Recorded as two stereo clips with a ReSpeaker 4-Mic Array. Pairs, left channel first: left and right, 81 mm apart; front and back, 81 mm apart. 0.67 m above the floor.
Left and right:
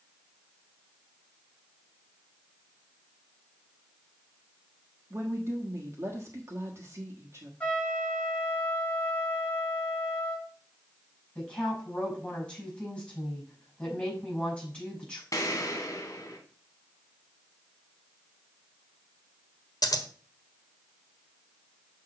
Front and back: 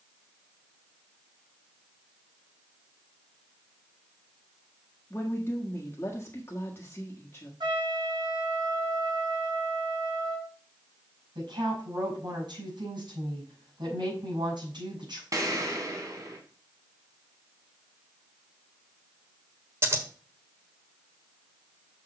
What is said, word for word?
When we do meet, let us be glad to see each other. The Count wrote one or two things to me that make me want to do the tr-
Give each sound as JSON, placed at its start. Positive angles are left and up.
{"t": 5.1, "sound": "a woman speaking", "azimuth_deg": -50, "distance_m": 1.3}
{"t": 7.6, "sound": "a trumpet", "azimuth_deg": 165, "distance_m": 5.0}
{"t": 11.3, "sound": "a woman speaking", "azimuth_deg": 165, "distance_m": 5.5}
{"t": 15.3, "sound": "an explosion", "azimuth_deg": 135, "distance_m": 2.0}
{"t": 19.8, "sound": "scissors", "azimuth_deg": 125, "distance_m": 1.2}